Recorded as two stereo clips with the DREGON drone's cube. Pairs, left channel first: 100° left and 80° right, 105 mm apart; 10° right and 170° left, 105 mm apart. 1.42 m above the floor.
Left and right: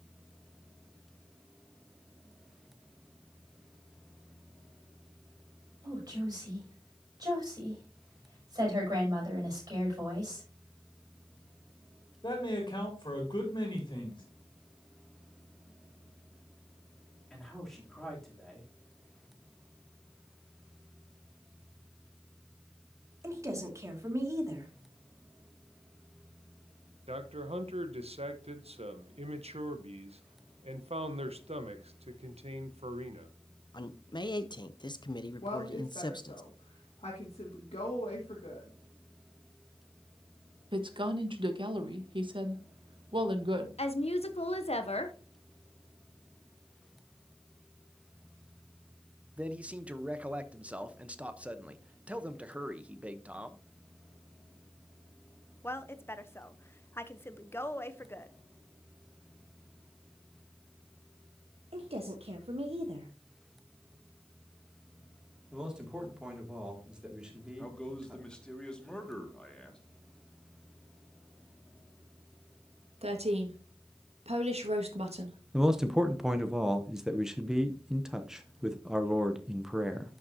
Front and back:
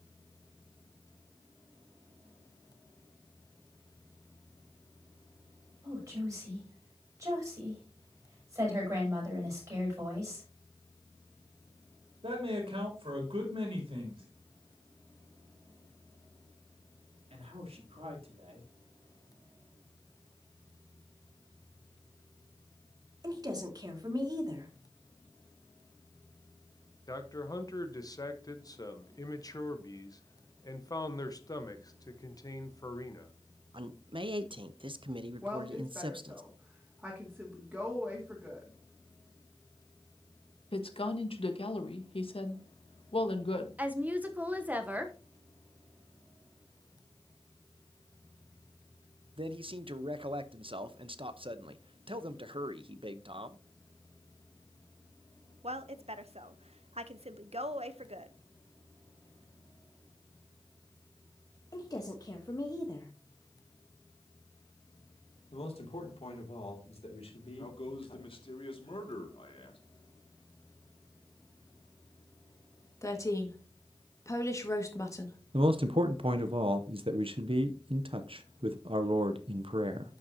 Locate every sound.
5.8 s a woman speaking: 130° right, 7 m
12.2 s a man speaking: 145° left, 2.5 m
17.3 s a man speaking: 170° right, 3 m
23.2 s a woman speaking: 140° right, 2 m
27.1 s a man speaking: 65° right, 1.1 m
33.7 s a man speaking: 140° left, 0.5 m
35.4 s a woman speaking: 90° left, 2 m
40.7 s a woman speaking: 40° right, 1.3 m
43.8 s a woman speaking: 95° left, 0.8 m
49.4 s a man speaking: 155° right, 0.8 m
55.6 s a woman speaking: 165° left, 0.7 m
61.7 s a woman speaking: 65° right, 1.1 m
65.5 s a man speaking: 5° left, 2.5 m
67.6 s a man speaking: 20° left, 2 m
73.0 s a woman speaking: 70° right, 1.8 m
75.5 s a man speaking: 165° right, 0.6 m